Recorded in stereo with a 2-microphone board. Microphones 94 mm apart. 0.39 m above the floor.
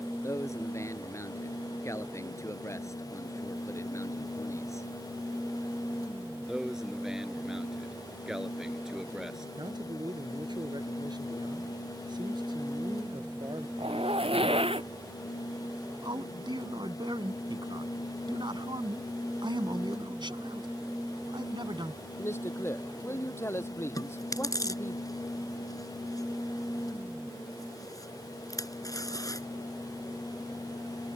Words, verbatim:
Those in the van were mounted, galloping two abreast on four-footed mountain ponies. Those in the van were mounted, galloping two abreast. Not to believe in mutual recognition alone seems to me a far... Oh, dear Lord Baron, he cried, do not harm me. I am only a little child. I have never done... Mister Clerk, will you tell us, please, what you did?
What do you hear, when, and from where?
0.2 s a man speaking: 30° left (ahead or behind)
6.5 s a man speaking: 5° right (ahead or behind)
9.6 s a man speaking: 50° right (ahead or behind)
13.8 s a zipper: 85° right
16.0 s a man speaking: 60° right (ahead or behind)
22.0 s a man speaking: 25° left (ahead or behind)
24.0 s chewing: 40° left (ahead or behind)